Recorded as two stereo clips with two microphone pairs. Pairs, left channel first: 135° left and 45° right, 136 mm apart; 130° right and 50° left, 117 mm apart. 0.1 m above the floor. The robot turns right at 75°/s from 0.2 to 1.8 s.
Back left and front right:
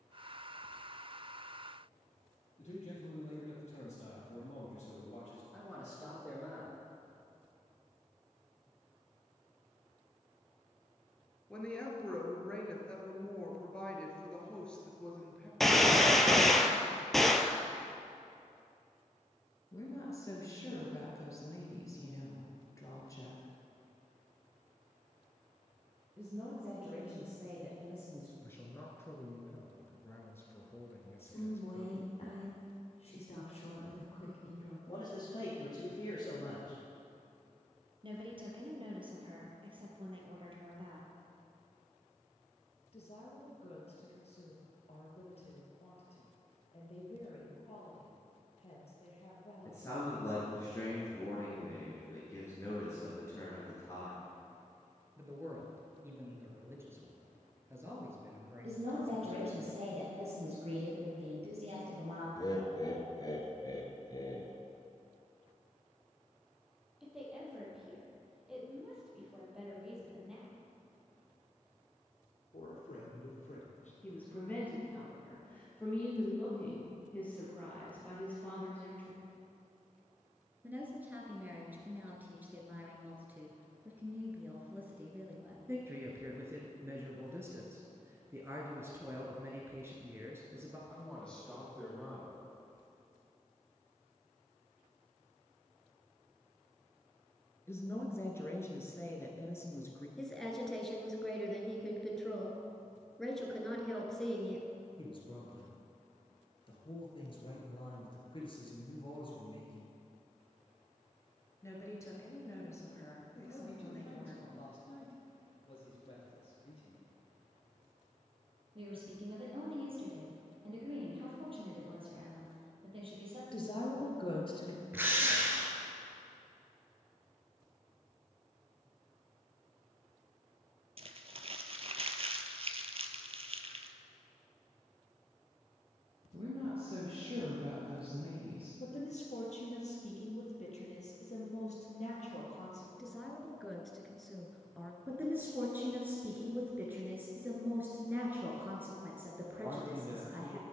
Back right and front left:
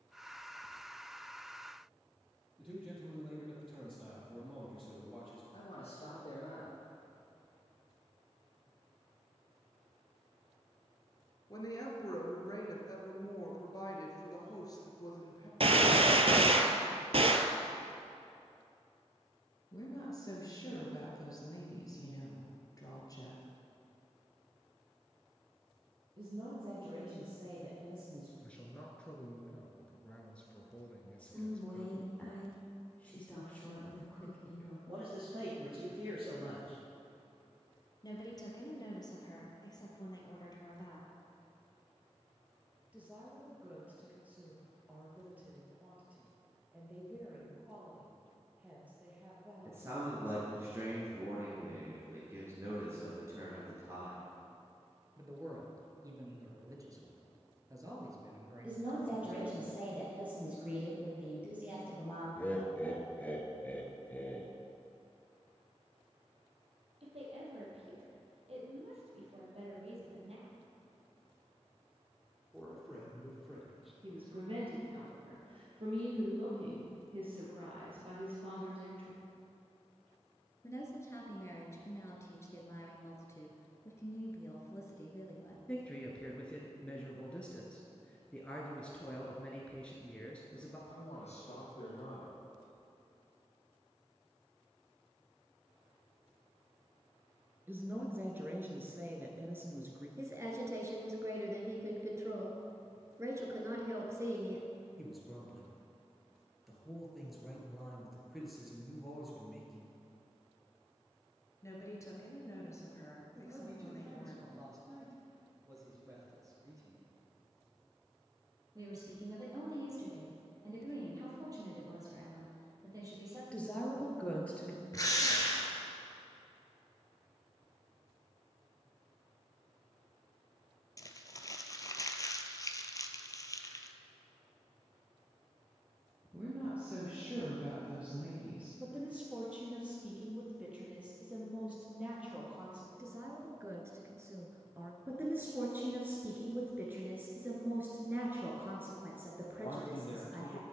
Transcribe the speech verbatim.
The two gentlemen waiting at the turnstile for a moment or so to watch his... I want to stop there now. When the emperor who reigneth evermore provided for the host that was in peril. We're not so sure about those ladies, you know, drawled Jeff. It is no exaggeration to say that Miss... I shall not trouble you now with grounds for holding it. Someway, I... She stopped short with a quick impulse. What is this fate which you fear so much? Nobody took any notice of her, except when they ordered her about. Desirable goods to consume are limited in quantity, and they vary in quality. Hence, they have value. It sounded like the strange warning wave that gives notice of the turn of the tide. But the world, even the religious world, has always been a great... It's no exaggeration to say that Liston is greeted with the enthusiastic mob. If they ever appear, it must be for a better reason than that. For a friend of friends. He was prevented, however, from even looking his surprise by his father's entry. When those such happy marriage can now teach the admiring multitude what connubial felicity really was. Victory appeared within measurable distance. The arduous toil of many patient years was about... I want to stop there now. It is no exaggeration to say that Edison was great. His agitation was greater than he could control. Rachel could not help seeing it. He was grumbling. The whole thing's right in line with the criticism you've always been making. Nobody took any notice of her, except when they ordered from last night. Was his breathless greeting? We were speaking of it only yesterday, and agreeing how fortunate it was for Emma that there should be such desirable goods to... We're not so sure about those ladies. But the misfortune of speaking with bitterness is a most natural consequence. Desirable goods to consume are... But the misfortune of speaking with bitterness is a most natural consequence of the prejudices I have...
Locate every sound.
2.6 s a man speaking: 120° left, 3 m
5.5 s a man speaking: 130° right, 3 m
11.5 s a woman speaking: 145° right, 1.5 m
15.6 s a gunshot: 45° left, 0.6 m
19.7 s a woman speaking: 170° right, 2 m
26.2 s a woman speaking: 30° left, 2 m
28.4 s a man speaking: 170° left, 1.1 m
31.2 s a woman speaking: 150° left, 2.5 m
34.9 s a man speaking: 80° left, 3 m
38.0 s a woman speaking: 85° right, 1.9 m
42.9 s a woman speaking: 120° left, 2.5 m
49.6 s a man speaking: 85° left, 2.0 m
55.2 s a man speaking: 15° left, 1.7 m
58.6 s a woman speaking: 25° right, 2.5 m
62.4 s laughter: 165° left, 1.3 m
67.0 s a woman speaking: 40° left, 2.5 m
72.5 s a man speaking: 140° left, 2.5 m
74.0 s a woman speaking: 60° left, 2.5 m
80.6 s a woman speaking: 105° right, 1.4 m
85.7 s a man speaking: 70° right, 1.2 m
90.9 s a man speaking: 140° right, 3.5 m
97.7 s a woman speaking: 90° left, 1.1 m
100.2 s a woman speaking: 50° left, 1.3 m
105.0 s a man speaking: 135° left, 2 m
111.6 s a woman speaking: 175° right, 1.9 m
113.3 s a man speaking: 105° left, 2.5 m
118.8 s a woman speaking: 5° right, 2.5 m
123.5 s a woman speaking: 155° left, 1.4 m
124.9 s a drill: 105° right, 1.2 m
131.0 s crumpling: 80° right, 0.5 m
136.3 s a woman speaking: 25° right, 1.9 m
138.8 s a woman speaking: 125° left, 2.5 m
143.0 s a woman speaking: 45° left, 1.1 m
145.1 s a woman speaking: 5° left, 1.4 m
149.6 s a man speaking: 115° right, 2 m